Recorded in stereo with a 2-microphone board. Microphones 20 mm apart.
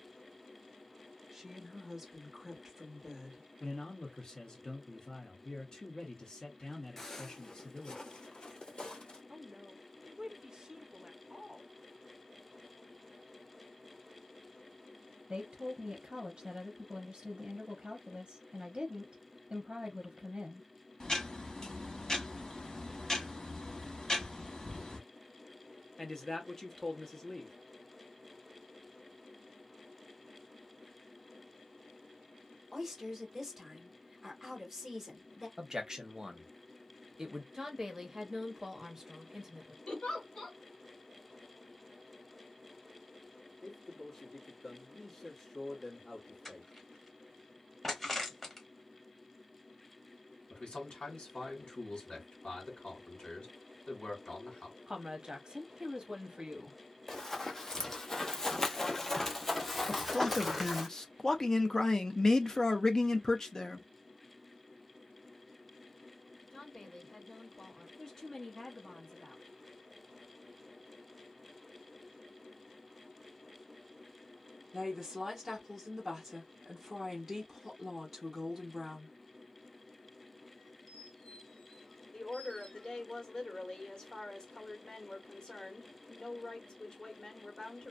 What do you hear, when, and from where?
1.3 s a woman speaking: 15° right (ahead or behind), 1.1 m
3.6 s a man speaking: 35° left (ahead or behind), 1.2 m
7.0 s footsteps: 15° left (ahead or behind), 0.6 m; by 9.2 s 60° left (ahead or behind), 1.5 m
9.3 s a woman speaking: 35° right (ahead or behind), 0.7 m
15.3 s a woman speaking: 40° right (ahead or behind), 0.7 m
21.0 s ticking: 30° left (ahead or behind), 1.0 m
26.0 s a man speaking: 20° left (ahead or behind), 0.9 m
32.7 s a woman speaking: 10° right (ahead or behind), 1.3 m
35.6 s a man speaking: 25° right (ahead or behind), 0.9 m
37.5 s a woman speaking: 20° right (ahead or behind), 1.0 m
39.9 s a giggle: 55° left (ahead or behind), 1.7 m
43.6 s a man speaking: 20° left (ahead or behind), 1.3 m
46.5 s crushing: 10° left (ahead or behind), 1.0 m
50.5 s a man speaking: 55° left (ahead or behind), 1.6 m
54.9 s a woman speaking: 45° right (ahead or behind), 0.9 m
57.1 s running footsteps: 15° left (ahead or behind), 1.2 m; by 60.9 s centre (ahead or behind), 1.3 m
59.9 s a man speaking: 25° left (ahead or behind), 0.6 m
66.5 s a woman speaking: 40° left (ahead or behind), 1.3 m
68.0 s a woman speaking: 30° left (ahead or behind), 0.7 m
74.7 s a woman speaking: 5° right (ahead or behind), 1.1 m
80.6 s a squeak: 35° left (ahead or behind), 1.1 m
82.1 s a woman speaking: 30° left (ahead or behind), 1.3 m